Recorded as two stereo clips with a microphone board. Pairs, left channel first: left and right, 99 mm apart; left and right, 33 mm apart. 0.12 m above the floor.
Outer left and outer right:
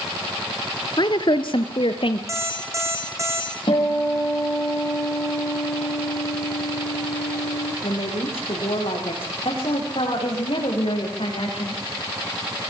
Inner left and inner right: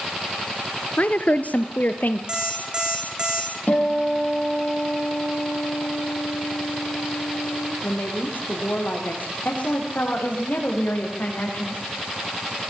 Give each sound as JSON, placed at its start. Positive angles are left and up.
{"t": 1.0, "sound": "a woman speaking", "side_deg": 50, "distance_m": 1.6}
{"t": 2.3, "sound": "an alarm clock", "side_deg": -30, "distance_m": 4.5}
{"t": 3.7, "sound": "a guitar", "side_deg": 55, "distance_m": 4.5}
{"t": 7.8, "sound": "a woman speaking", "side_deg": 70, "distance_m": 7.0}
{"t": 9.4, "sound": "a woman speaking", "side_deg": 65, "distance_m": 9.0}